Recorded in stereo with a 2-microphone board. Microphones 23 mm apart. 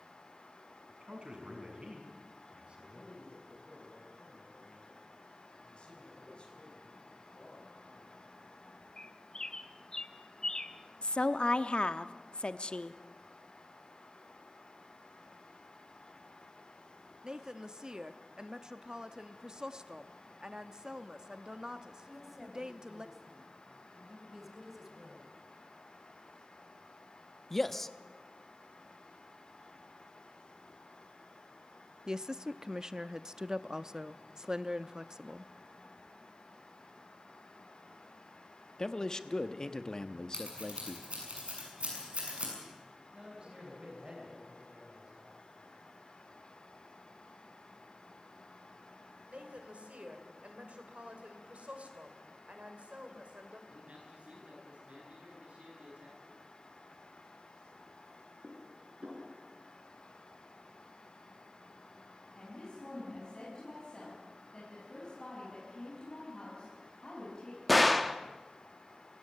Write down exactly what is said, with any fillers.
Hunters bring the heat. So I have, said she. Nathan Nasir and Metropolitan Chrysostom and Anselmus and Donatus, who deigned to let Yes. The assistant commissioner had stood up also, slender and flexible. Devilish good, ain't it, Lamley, said Flanky. Nathan Nasir and Metropolitan Chrysostom and Anselmus and the... And this woman has said to myself that the first body that came to my house, I would take...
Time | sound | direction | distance
0.9 | a man speaking | 45° right (ahead or behind) | 5 m
2.9 | a man speaking | 50° left (ahead or behind) | 5 m
9.0 | a bird | 30° left (ahead or behind) | 0.9 m
11.0 | a woman speaking | 45° left (ahead or behind) | 0.8 m
17.2 | a woman speaking | 35° right (ahead or behind) | 0.8 m
22.1 | a woman speaking | 15° right (ahead or behind) | 4 m
27.5 | a man speaking | 10° left (ahead or behind) | 0.7 m
32.1 | a woman speaking | 30° right (ahead or behind) | 0.5 m
38.8 | a man speaking | 25° left (ahead or behind) | 0.9 m
40.3 | scissors | 60° right (ahead or behind) | 7 m
43.1 | a man speaking | 35° right (ahead or behind) | 4.5 m
49.3 | a woman speaking | 70° right (ahead or behind) | 3 m
53.7 | a man speaking | 70° right (ahead or behind) | 9 m
58.4 | dishes clattering | 55° right (ahead or behind) | 5 m
62.4 | a woman speaking | 35° left (ahead or behind) | 5.5 m
67.7 | a gunshot | centre (ahead or behind) | 1.0 m